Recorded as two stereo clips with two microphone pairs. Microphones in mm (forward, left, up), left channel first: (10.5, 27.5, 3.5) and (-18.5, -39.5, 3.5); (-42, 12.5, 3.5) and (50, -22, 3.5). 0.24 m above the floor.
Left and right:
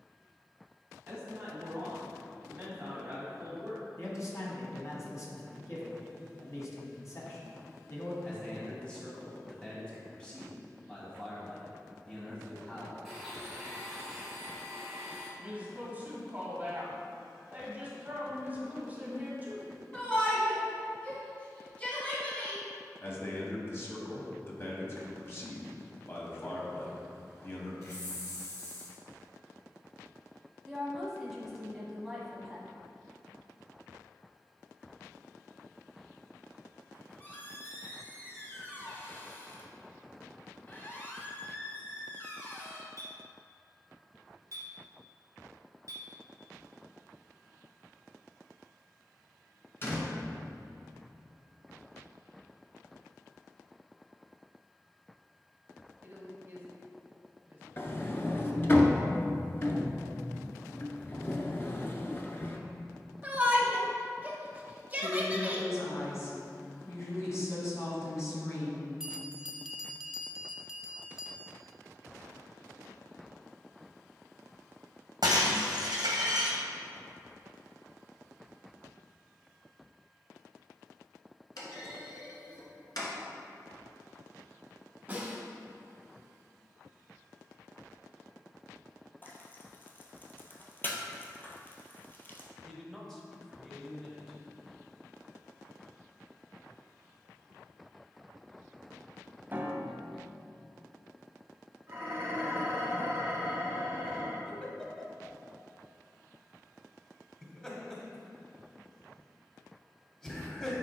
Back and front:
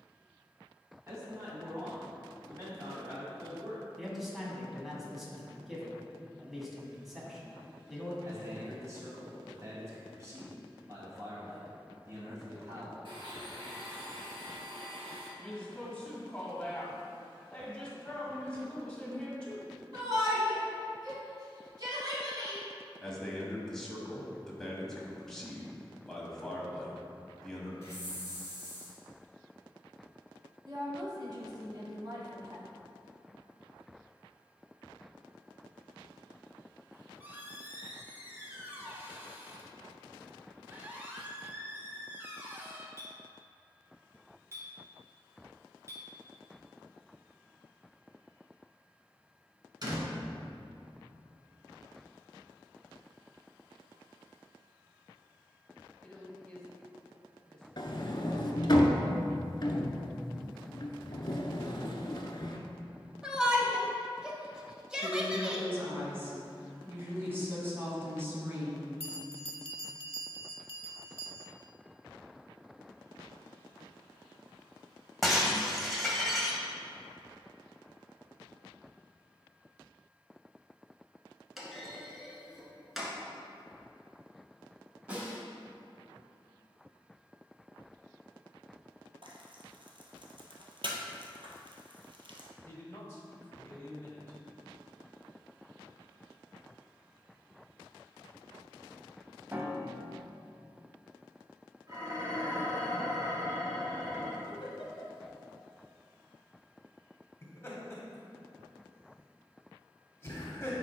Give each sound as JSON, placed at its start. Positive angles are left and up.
{"t": 1.1, "sound": "a man speaking", "azimuth_deg": -55, "distance_m": 1.4}
{"t": 4.0, "sound": "a man speaking", "azimuth_deg": 70, "distance_m": 1.6}
{"t": 8.2, "sound": "a man speaking", "azimuth_deg": 0, "distance_m": 1.9}
{"t": 13.1, "sound": "a blender", "azimuth_deg": -30, "distance_m": 2.0}
{"t": 15.4, "sound": "a woman speaking", "azimuth_deg": -130, "distance_m": 1.7}
{"t": 19.9, "sound": "a shout", "azimuth_deg": 0, "distance_m": 2.0}
{"t": 23.0, "sound": "a man speaking", "azimuth_deg": 80, "distance_m": 1.3}
{"t": 27.8, "sound": "a hiss", "azimuth_deg": 105, "distance_m": 1.5}
{"t": 30.7, "sound": "a woman speaking", "azimuth_deg": -25, "distance_m": 1.5}
{"t": 36.9, "sound": "a squeak", "azimuth_deg": 30, "distance_m": 1.1}
{"t": 43.0, "sound": "a clink", "azimuth_deg": -80, "distance_m": 1.8}
{"t": 49.8, "sound": "a door slam", "azimuth_deg": 15, "distance_m": 1.6}
{"t": 56.0, "sound": "a woman speaking", "azimuth_deg": -125, "distance_m": 1.5}
{"t": 57.8, "sound": "a sliding door", "azimuth_deg": 125, "distance_m": 0.6}
{"t": 63.2, "sound": "a shout", "azimuth_deg": -90, "distance_m": 1.0}
{"t": 64.9, "sound": "a woman speaking", "azimuth_deg": 40, "distance_m": 1.9}
{"t": 69.0, "sound": "a bell", "azimuth_deg": 165, "distance_m": 0.5}
{"t": 75.2, "sound": "breaking glass", "azimuth_deg": -110, "distance_m": 1.4}
{"t": 81.6, "sound": "a clunk", "azimuth_deg": 70, "distance_m": 1.4}
{"t": 85.1, "sound": "a snare drum", "azimuth_deg": -75, "distance_m": 1.5}
{"t": 89.2, "sound": "frying", "azimuth_deg": 5, "distance_m": 0.9}
{"t": 92.7, "sound": "a man speaking", "azimuth_deg": 145, "distance_m": 1.2}
{"t": 99.5, "sound": "a piano", "azimuth_deg": -75, "distance_m": 0.7}
{"t": 101.9, "sound": "dishes clattering", "azimuth_deg": -65, "distance_m": 2.0}
{"t": 104.5, "sound": "a giggle", "azimuth_deg": 145, "distance_m": 1.0}
{"t": 107.4, "sound": "laughter", "azimuth_deg": 140, "distance_m": 1.1}